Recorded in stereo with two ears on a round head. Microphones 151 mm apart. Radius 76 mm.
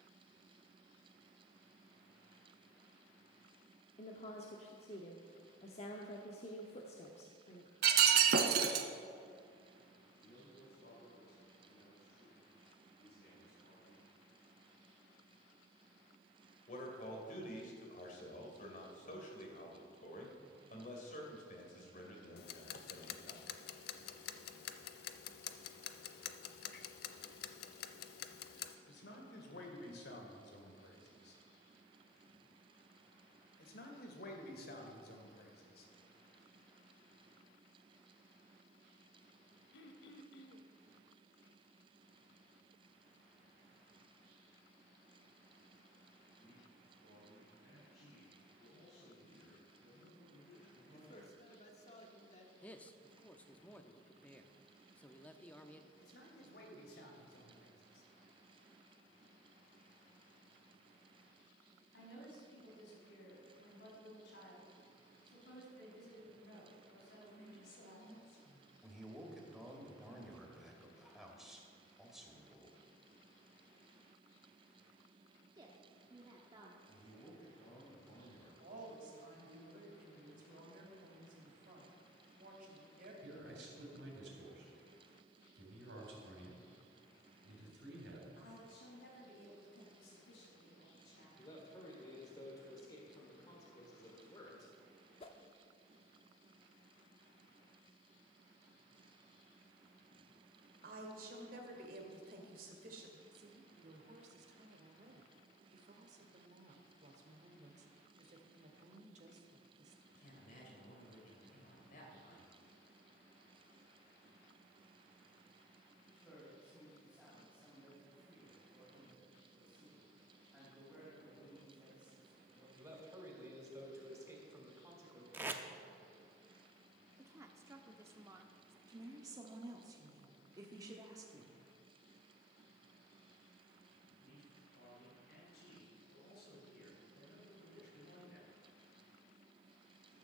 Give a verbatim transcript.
In the pause which succeeded, a sound like receding footsteps. What are called duties to ourselves are not socially obligatory unless circumstances render them necessary. It's not his way to be sounding his own praises. It's not his way to be sounding his own praises. This, of course, was more than he could bear. So he left the army at... It's not his way to be sounding his own praises. I noticed people disappear and left a little child. Suppose they visited the road or settled major settlements. When he awoke at dawn, the barnyard back of the house also awoke. Yes, we had thought. When he awoke at dawn, the barnyard... All this time, he lived in his well-airplanes in front. Here I split my discourse. Give me your arms around you. Into three heads. I shall never be able to think sufficiently about the child. You left hurriedly as though to escape from the consequences of the words. I shall never be able to thank you sufficiently. See, your horse is tired already. He falls at the lawn whilst one looks as if he had only just left this. Can't imagine what would be doing on that line. You left hurriedly as though to escape from the consequences. The cat, struck with this remark, to marry someone else, you know, if you should ask me. Meat, barley, and cheese were also here.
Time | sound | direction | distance
4.0 | a woman speaking | 40° left (ahead or behind) | 0.9 m
7.8 | breaking glass | 65° right (ahead or behind) | 1.0 m
10.2 | a man speaking | 65° left (ahead or behind) | 4.5 m
16.7 | a man speaking | 45° left (ahead or behind) | 2.5 m
22.4 | ticking | 65° left (ahead or behind) | 0.6 m
28.9 | a man speaking | 70° left (ahead or behind) | 2.5 m
33.6 | a man speaking | 60° left (ahead or behind) | 2 m
39.7 | throat clearing | 70° left (ahead or behind) | 0.8 m
46.4 | a man speaking | 65° left (ahead or behind) | 4 m
50.9 | a man speaking | 40° left (ahead or behind) | 1.6 m
52.6 | a man speaking | 10° left (ahead or behind) | 0.6 m
56.0 | a man speaking | 65° left (ahead or behind) | 3 m
61.9 | a woman speaking | 75° left (ahead or behind) | 5 m
67.3 | a woman speaking | 65° left (ahead or behind) | 3.5 m
68.8 | a man speaking | 5° right (ahead or behind) | 2 m
75.5 | a woman speaking | 25° right (ahead or behind) | 1.1 m
76.9 | a man speaking | 25° left (ahead or behind) | 3.5 m
78.6 | a woman speaking | 55° right (ahead or behind) | 3 m
83.2 | a man speaking | 75° right (ahead or behind) | 3.5 m
88.4 | a woman speaking | 75° left (ahead or behind) | 4 m
91.4 | a man speaking | 20° left (ahead or behind) | 1.8 m
95.2 | a whoosh | 35° left (ahead or behind) | 0.8 m
100.8 | a woman speaking | 55° right (ahead or behind) | 2 m
103.3 | a woman speaking | 40° right (ahead or behind) | 1.4 m
110.1 | a man speaking | 50° left (ahead or behind) | 3 m
116.0 | a man speaking | centre (ahead or behind) | 3.5 m
122.8 | a man speaking | 20° right (ahead or behind) | 3 m
125.3 | tape being pulled | 15° right (ahead or behind) | 0.8 m
127.2 | a woman speaking | 15° right (ahead or behind) | 0.9 m
128.9 | a woman speaking | 20° right (ahead or behind) | 1.0 m
134.2 | a man speaking | 60° left (ahead or behind) | 4 m